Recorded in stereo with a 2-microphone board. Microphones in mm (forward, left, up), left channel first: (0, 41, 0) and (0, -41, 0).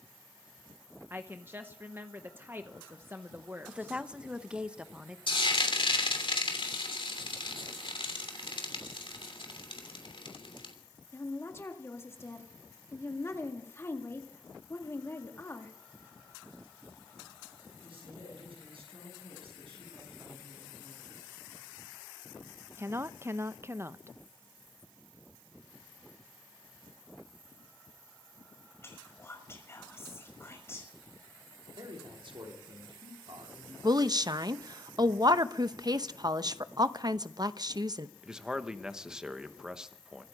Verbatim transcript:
I can just remember the titles of some of the works. Of the thousands who have gazed upon it. Young latter of yours is dead, and your mother in a fine way, wondering where you are. Cannot, cannot, cannot. Woolly Shine, a waterproof paste polish for all kinds of black shoes and... It is hardly necessary to press the point.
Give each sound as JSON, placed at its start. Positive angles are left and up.
{"t": 1.1, "sound": "a woman speaking", "side_deg": -25, "distance_m": 0.9}
{"t": 3.7, "sound": "a woman speaking", "side_deg": -10, "distance_m": 0.9}
{"t": 5.3, "sound": "frying", "side_deg": 75, "distance_m": 3.0}
{"t": 11.1, "sound": "a woman speaking", "side_deg": 30, "distance_m": 1.9}
{"t": 17.8, "sound": "a woman speaking", "side_deg": -80, "distance_m": 8.0}
{"t": 22.8, "sound": "a woman speaking", "side_deg": -30, "distance_m": 0.5}
{"t": 28.8, "sound": "whispering", "side_deg": 30, "distance_m": 6.0}
{"t": 31.8, "sound": "a man speaking", "side_deg": -75, "distance_m": 3.0}
{"t": 33.8, "sound": "a woman speaking", "side_deg": -50, "distance_m": 0.8}
{"t": 38.2, "sound": "a man speaking", "side_deg": -10, "distance_m": 1.0}